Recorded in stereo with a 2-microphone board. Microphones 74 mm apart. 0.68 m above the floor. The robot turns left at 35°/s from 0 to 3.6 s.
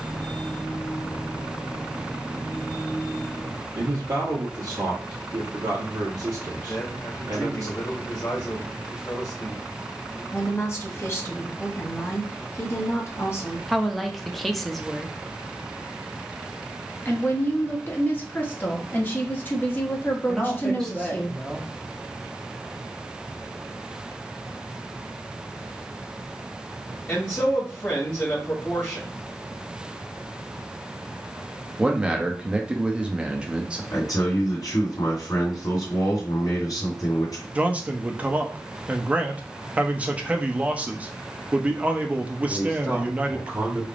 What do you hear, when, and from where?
3.8 s a man speaking: 55° right (ahead or behind), 1.3 m
6.7 s a man speaking: 40° left (ahead or behind), 1.6 m
10.3 s a woman speaking: 35° left (ahead or behind), 1.2 m
13.7 s a woman speaking: centre (ahead or behind), 0.5 m
17.1 s a woman speaking: 25° left (ahead or behind), 1.0 m
20.3 s a man speaking: 5° left (ahead or behind), 1.2 m
27.1 s a man speaking: 20° left (ahead or behind), 1.4 m
31.8 s a man speaking: 15° right (ahead or behind), 0.6 m
33.9 s a man speaking: 55° left (ahead or behind), 2 m
37.5 s a man speaking: 20° right (ahead or behind), 0.6 m
42.5 s a man speaking: 35° right (ahead or behind), 1.7 m